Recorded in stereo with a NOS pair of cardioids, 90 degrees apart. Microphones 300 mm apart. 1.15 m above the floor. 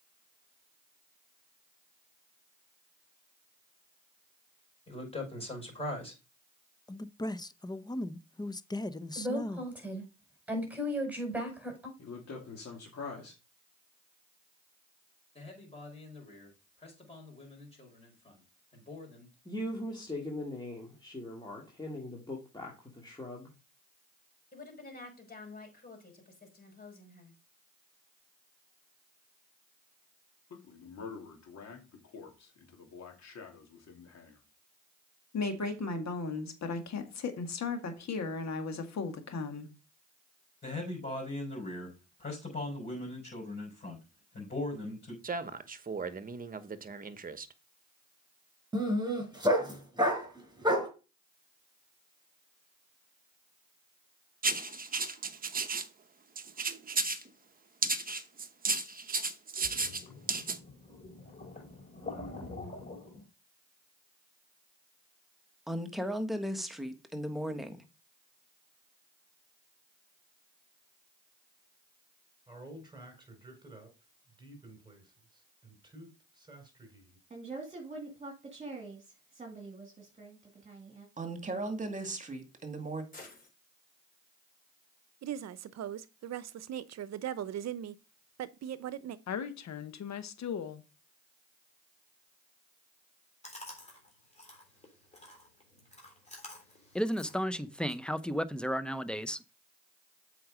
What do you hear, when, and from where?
4.9 s a man speaking: 20° left, 5.5 m
6.9 s a man speaking: 15° left, 0.7 m
9.2 s a woman speaking: 5° right, 5 m
12.0 s a man speaking: 55° left, 2.5 m
15.3 s a man speaking: 20° left, 5.5 m
19.4 s a woman speaking: 15° left, 2.5 m
24.5 s a woman speaking: 30° left, 5.5 m
30.5 s a man speaking: 60° left, 3 m
35.3 s a woman speaking: 60° left, 1.9 m
40.6 s a man speaking: 35° left, 5.5 m
45.2 s a man speaking: 30° right, 1.2 m
48.7 s a dog barking: 15° right, 4 m
54.4 s writing: 30° right, 0.9 m
59.6 s a splash: 25° left, 6 m
65.7 s a woman speaking: straight ahead, 1.4 m
72.5 s a man speaking: 15° right, 5 m
77.3 s a woman speaking: 25° right, 2.5 m
81.2 s a woman speaking: 25° right, 2 m
83.1 s a gunshot: 25° left, 4 m
85.2 s a woman speaking: 60° right, 0.8 m
89.3 s a woman speaking: 65° left, 1.2 m
93.4 s chewing: 20° left, 3.5 m
97.0 s a man speaking: 5° left, 0.7 m